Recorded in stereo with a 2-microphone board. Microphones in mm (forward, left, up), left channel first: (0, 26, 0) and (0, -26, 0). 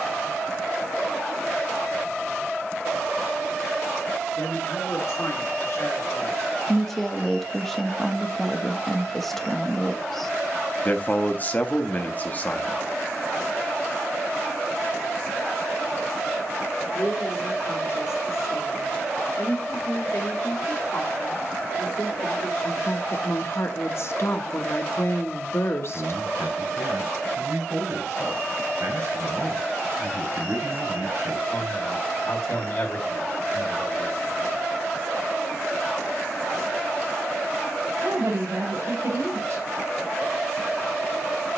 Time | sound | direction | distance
4.3 | a man speaking | 55° left (ahead or behind) | 1.8 m
6.7 | a woman speaking | 5° left (ahead or behind) | 0.7 m
10.8 | a man speaking | 30° left (ahead or behind) | 0.8 m
16.9 | a woman speaking | 55° left (ahead or behind) | 1.4 m
22.6 | a woman speaking | 50° left (ahead or behind) | 0.8 m
25.9 | a man speaking | 65° right (ahead or behind) | 4 m
31.5 | a man speaking | 65° left (ahead or behind) | 1.7 m
38.0 | a woman speaking | 70° right (ahead or behind) | 3.5 m